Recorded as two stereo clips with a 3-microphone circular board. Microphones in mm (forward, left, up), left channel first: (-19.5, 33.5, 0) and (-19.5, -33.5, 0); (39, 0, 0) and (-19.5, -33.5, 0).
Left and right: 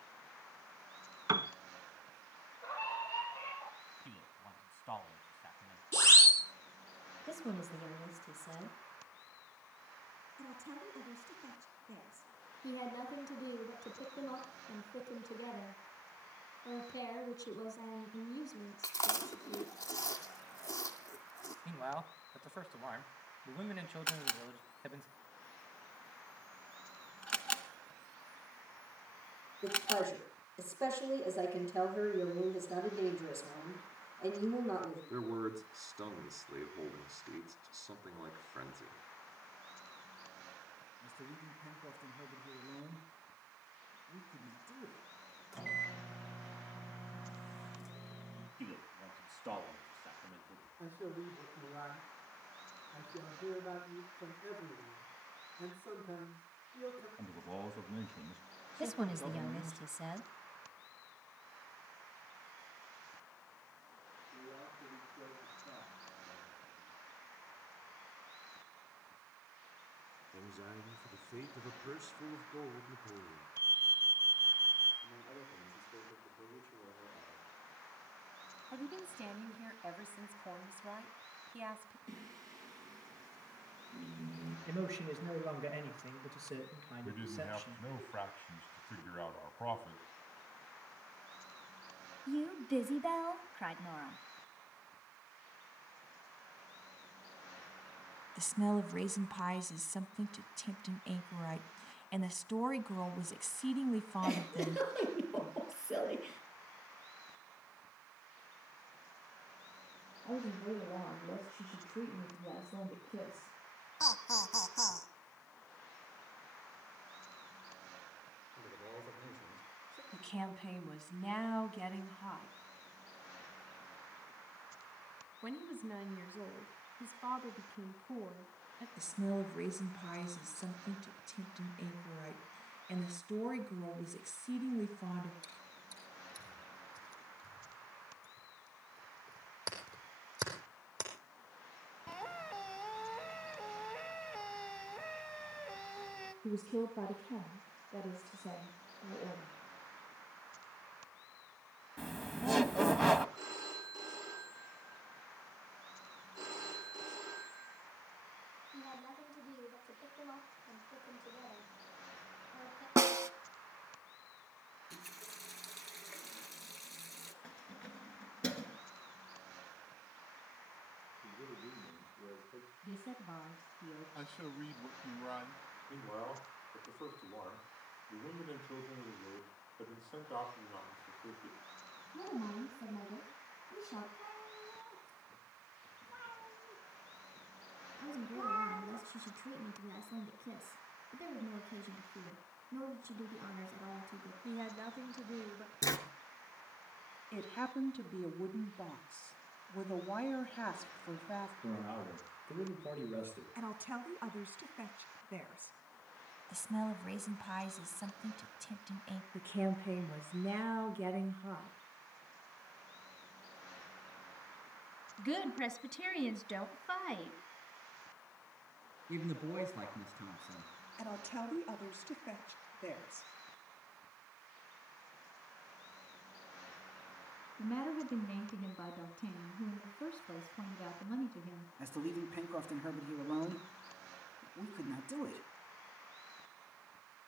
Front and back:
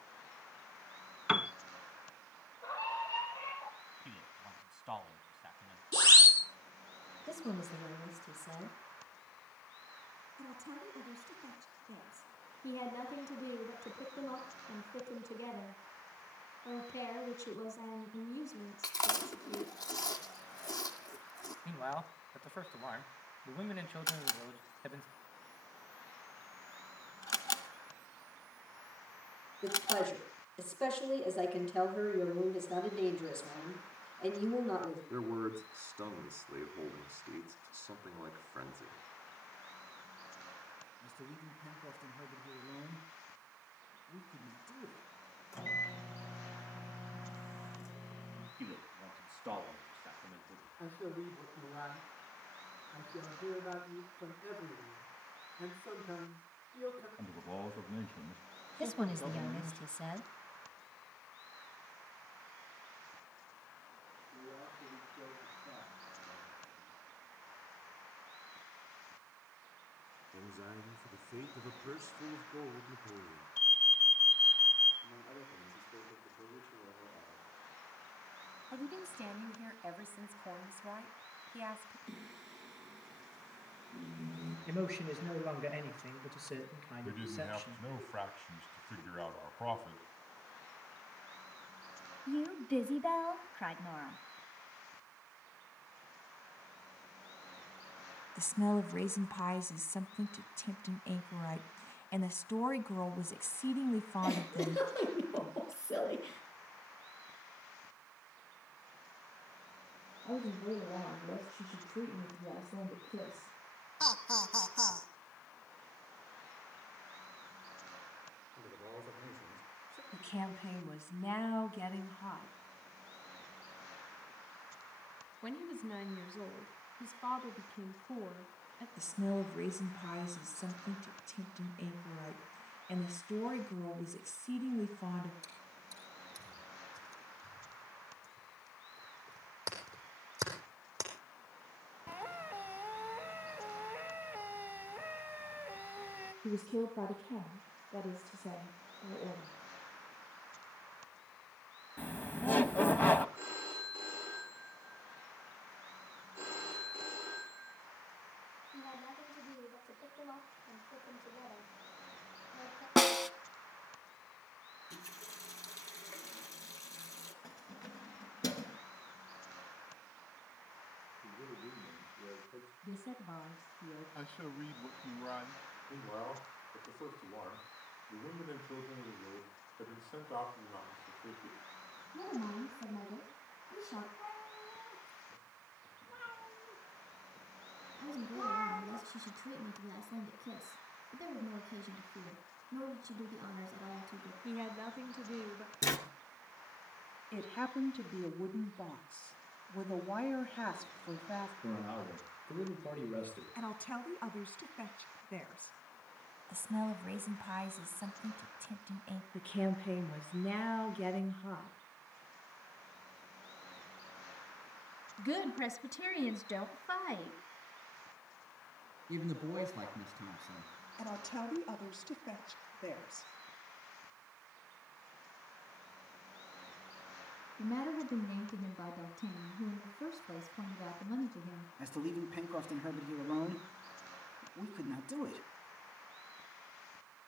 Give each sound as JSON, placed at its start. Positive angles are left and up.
{"t": 1.3, "sound": "a piano", "azimuth_deg": -70, "distance_m": 0.6}
{"t": 2.6, "sound": "a scream", "azimuth_deg": 50, "distance_m": 6.5}
{"t": 4.0, "sound": "a man speaking", "azimuth_deg": 130, "distance_m": 1.4}
{"t": 5.9, "sound": "a siren", "azimuth_deg": 40, "distance_m": 8.5}
{"t": 7.3, "sound": "a woman speaking", "azimuth_deg": 5, "distance_m": 6.0}
{"t": 10.4, "sound": "a woman speaking", "azimuth_deg": -120, "distance_m": 7.0}
{"t": 12.6, "sound": "a woman speaking", "azimuth_deg": 60, "distance_m": 5.0}
{"t": 18.8, "sound": "chewing", "azimuth_deg": 55, "distance_m": 1.6}
{"t": 21.6, "sound": "a man speaking", "azimuth_deg": -25, "distance_m": 1.1}
{"t": 24.1, "sound": "a camera shutter", "azimuth_deg": 20, "distance_m": 0.8}
{"t": 29.6, "sound": "a woman speaking", "azimuth_deg": -50, "distance_m": 8.5}
{"t": 35.1, "sound": "a man speaking", "azimuth_deg": -100, "distance_m": 3.0}
{"t": 41.0, "sound": "a man speaking", "azimuth_deg": -50, "distance_m": 2.5}
{"t": 45.5, "sound": "a microwave", "azimuth_deg": -5, "distance_m": 2.5}
{"t": 48.6, "sound": "a man speaking", "azimuth_deg": -80, "distance_m": 4.5}
{"t": 50.8, "sound": "a man speaking", "azimuth_deg": -30, "distance_m": 10.0}
{"t": 57.2, "sound": "a man speaking", "azimuth_deg": -15, "distance_m": 1.5}
{"t": 58.8, "sound": "a woman speaking", "azimuth_deg": -20, "distance_m": 1.0}
{"t": 64.2, "sound": "a man speaking", "azimuth_deg": -85, "distance_m": 9.5}
{"t": 70.3, "sound": "a man speaking", "azimuth_deg": -110, "distance_m": 2.5}
{"t": 73.6, "sound": "an alarm", "azimuth_deg": 45, "distance_m": 3.0}
{"t": 75.0, "sound": "a man speaking", "azimuth_deg": 35, "distance_m": 6.5}
{"t": 78.7, "sound": "a woman speaking", "azimuth_deg": -120, "distance_m": 1.3}
{"t": 82.1, "sound": "singing", "azimuth_deg": -70, "distance_m": 4.0}
{"t": 84.7, "sound": "a man speaking", "azimuth_deg": -65, "distance_m": 4.0}
{"t": 87.0, "sound": "a man speaking", "azimuth_deg": 105, "distance_m": 1.7}
{"t": 92.3, "sound": "a woman speaking", "azimuth_deg": -5, "distance_m": 1.2}
{"t": 98.3, "sound": "a woman speaking", "azimuth_deg": 5, "distance_m": 1.3}
{"t": 104.2, "sound": "a giggle", "azimuth_deg": -5, "distance_m": 6.0}
{"t": 110.2, "sound": "a woman speaking", "azimuth_deg": 15, "distance_m": 5.5}
{"t": 114.0, "sound": "laughter", "azimuth_deg": 95, "distance_m": 1.3}
{"t": 118.6, "sound": "a man speaking", "azimuth_deg": -105, "distance_m": 4.0}
{"t": 120.1, "sound": "a woman speaking", "azimuth_deg": 10, "distance_m": 2.0}
{"t": 125.4, "sound": "a woman speaking", "azimuth_deg": -35, "distance_m": 2.0}
{"t": 129.0, "sound": "a woman speaking", "azimuth_deg": -5, "distance_m": 4.5}
{"t": 135.4, "sound": "chewing", "azimuth_deg": -110, "distance_m": 5.0}
{"t": 142.1, "sound": "a squeak", "azimuth_deg": 165, "distance_m": 1.0}
{"t": 146.4, "sound": "a woman speaking", "azimuth_deg": 10, "distance_m": 3.5}
{"t": 152.0, "sound": "laughter", "azimuth_deg": 0, "distance_m": 1.1}
{"t": 153.3, "sound": "a phone ringing", "azimuth_deg": -85, "distance_m": 8.0}
{"t": 158.7, "sound": "a woman speaking", "azimuth_deg": 5, "distance_m": 9.5}
{"t": 163.0, "sound": "a snare drum", "azimuth_deg": -60, "distance_m": 0.7}
{"t": 164.9, "sound": "a running tap", "azimuth_deg": 0, "distance_m": 2.5}
{"t": 167.4, "sound": "keys jangling", "azimuth_deg": 20, "distance_m": 2.0}
{"t": 171.2, "sound": "a man speaking", "azimuth_deg": -20, "distance_m": 8.5}
{"t": 172.8, "sound": "a woman speaking", "azimuth_deg": 25, "distance_m": 1.6}
{"t": 174.2, "sound": "a man speaking", "azimuth_deg": 10, "distance_m": 1.0}
{"t": 175.9, "sound": "a man speaking", "azimuth_deg": 15, "distance_m": 8.0}
{"t": 182.1, "sound": "a woman speaking", "azimuth_deg": 55, "distance_m": 8.0}
{"t": 184.2, "sound": "a cat meowing", "azimuth_deg": -40, "distance_m": 5.0}
{"t": 188.0, "sound": "a woman speaking", "azimuth_deg": -125, "distance_m": 4.0}
{"t": 194.4, "sound": "a woman speaking", "azimuth_deg": -80, "distance_m": 2.5}
{"t": 195.8, "sound": "a zipper", "azimuth_deg": 60, "distance_m": 1.5}
{"t": 197.3, "sound": "a woman speaking", "azimuth_deg": 55, "distance_m": 1.2}
{"t": 201.6, "sound": "a man speaking", "azimuth_deg": -35, "distance_m": 5.0}
{"t": 203.6, "sound": "a woman speaking", "azimuth_deg": -30, "distance_m": 2.0}
{"t": 206.5, "sound": "a woman speaking", "azimuth_deg": -175, "distance_m": 1.4}
{"t": 209.3, "sound": "a woman speaking", "azimuth_deg": -40, "distance_m": 3.0}
{"t": 215.2, "sound": "a woman speaking", "azimuth_deg": 15, "distance_m": 2.0}
{"t": 219.1, "sound": "a woman speaking", "azimuth_deg": -130, "distance_m": 3.5}
{"t": 221.0, "sound": "a woman speaking", "azimuth_deg": 30, "distance_m": 4.0}
{"t": 227.6, "sound": "a woman speaking", "azimuth_deg": 25, "distance_m": 2.5}
{"t": 231.8, "sound": "a man speaking", "azimuth_deg": -85, "distance_m": 1.8}